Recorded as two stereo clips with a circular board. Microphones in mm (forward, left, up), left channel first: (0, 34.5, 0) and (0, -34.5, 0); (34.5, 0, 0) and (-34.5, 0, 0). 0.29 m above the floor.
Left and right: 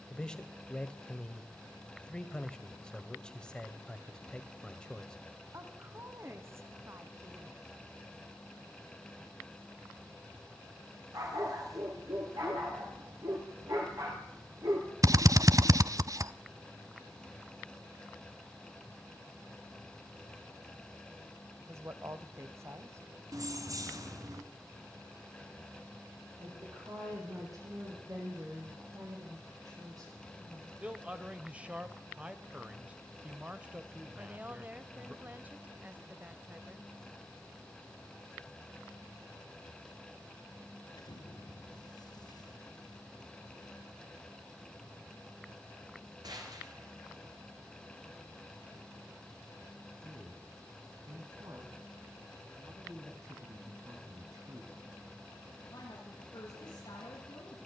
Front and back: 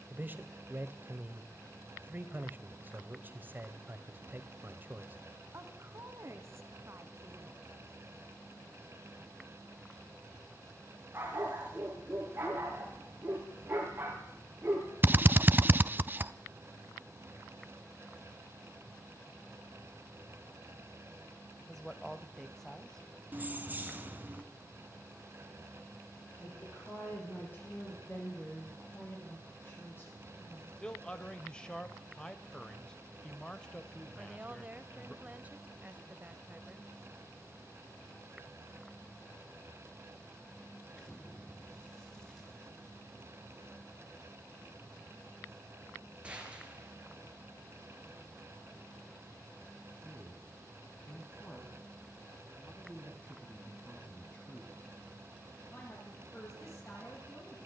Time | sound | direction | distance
0.1 | a man speaking | 160° left | 1.6 m
5.5 | a woman speaking | 135° right | 2.5 m
11.1 | a dog barking | 120° right | 3.5 m
15.0 | a drill | 120° right | 0.7 m
21.7 | a woman speaking | 85° right | 1.3 m
23.3 | keys jangling | 120° right | 1.6 m
26.4 | a woman speaking | 60° right | 9.5 m
30.8 | a man speaking | 60° right | 1.2 m
34.1 | a woman speaking | 135° right | 1.1 m
40.9 | an explosion | 80° left | 3.5 m
46.2 | a gunshot | 105° right | 3.5 m
50.0 | a man speaking | 65° right | 3 m
55.6 | a woman speaking | 50° left | 10 m